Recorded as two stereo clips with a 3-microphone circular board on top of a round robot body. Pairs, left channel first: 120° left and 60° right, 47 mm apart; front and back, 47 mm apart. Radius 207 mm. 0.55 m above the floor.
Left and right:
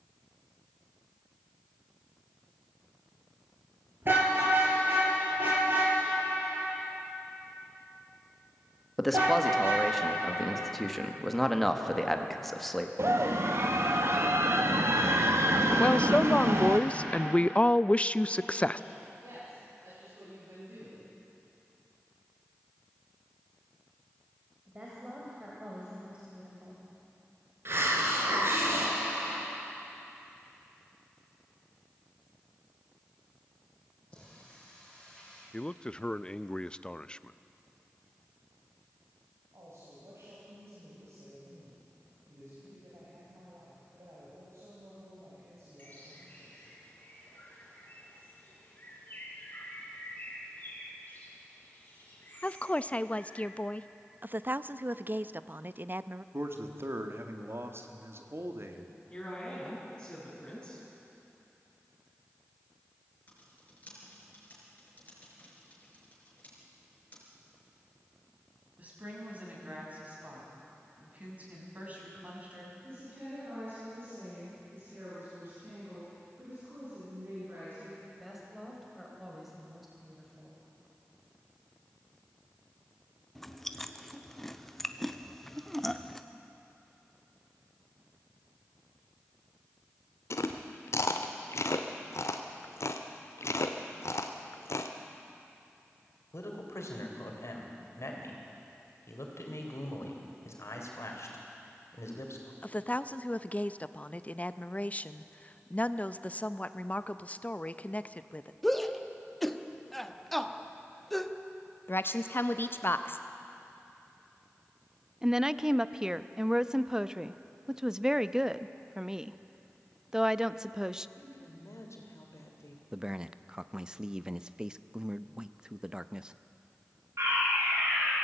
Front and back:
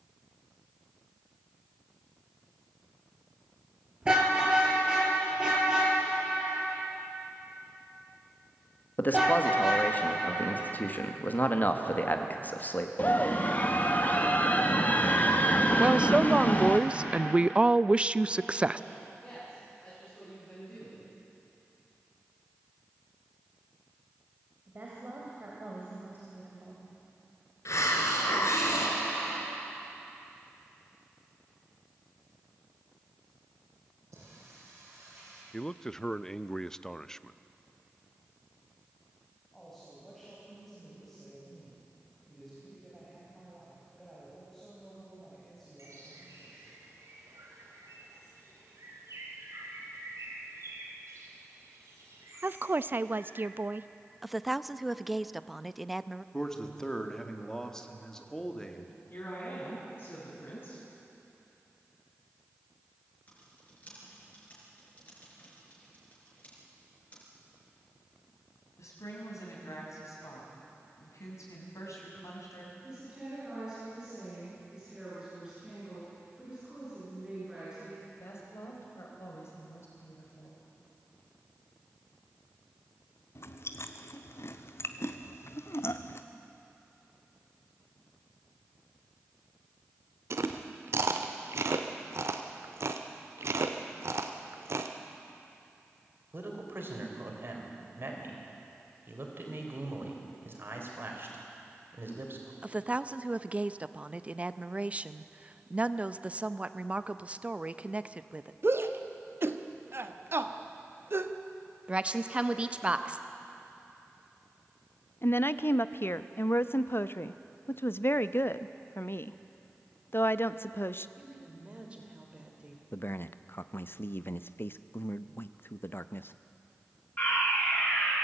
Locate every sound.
4.0 s a car horn: 105° right, 6.5 m
9.0 s a man speaking: 35° left, 1.7 m
13.0 s a scream: 50° right, 1.1 m
15.8 s a woman speaking: 145° left, 0.6 m
19.2 s a man speaking: 75° right, 8.5 m
24.7 s a woman speaking: 125° right, 3.5 m
27.6 s a hiss: 20° right, 2.5 m
34.1 s singing: 165° right, 9 m
35.5 s a man speaking: 70° left, 0.7 m
39.5 s a woman speaking: 85° right, 4.5 m
45.8 s a bird: 175° left, 4.5 m
52.4 s a woman speaking: 170° left, 0.7 m
54.2 s a woman speaking: 90° right, 0.7 m
56.3 s a man speaking: 75° right, 2 m
59.1 s a woman speaking: 50° left, 5.5 m
63.3 s typing on a keyboard: 60° left, 5 m
68.8 s a woman speaking: straight ahead, 5.5 m
72.8 s a woman speaking: 100° right, 8 m
78.1 s a woman speaking: 30° left, 4.5 m
83.3 s chewing: 35° left, 0.6 m
90.3 s chewing: 150° left, 0.7 m
96.3 s a man speaking: 140° left, 3.5 m
102.6 s a woman speaking: 145° left, 0.8 m
108.6 s a shout: 155° right, 1.4 m
111.9 s a woman speaking: 125° left, 1.0 m
115.2 s a woman speaking: 15° left, 0.8 m
121.2 s a woman speaking: 115° left, 3 m
122.9 s a man speaking: 10° left, 0.7 m
127.2 s a fire alarm: 55° right, 7 m